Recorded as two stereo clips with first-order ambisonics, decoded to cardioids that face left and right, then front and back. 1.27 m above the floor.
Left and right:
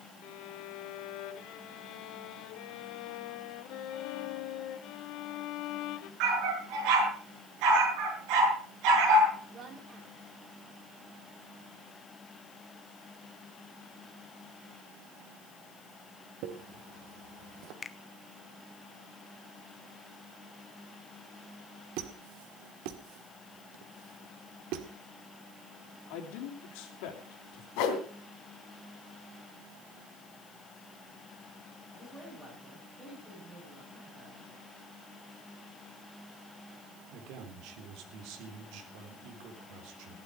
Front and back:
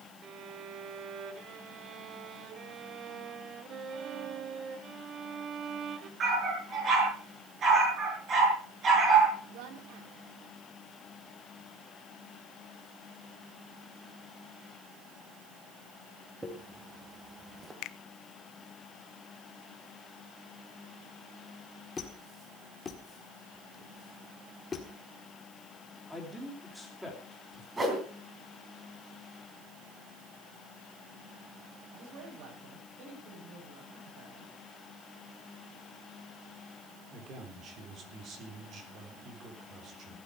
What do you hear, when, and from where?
0.2 s a violin: 125° left, 1.0 m
6.2 s a dog barking: 120° right, 8 m
9.5 s a woman speaking: 155° right, 3 m
16.4 s footsteps: 95° right, 2.5 m; by 17.7 s 110° right, 3 m
17.8 s a finger snap: 20° left, 0.5 m
22.0 s a squeak: 70° right, 1.6 m
26.1 s a man speaking: 95° left, 3.5 m
27.8 s a whoosh: 105° left, 3 m
31.9 s a man speaking: 170° right, 9.5 m
37.1 s a man speaking: 125° right, 3.5 m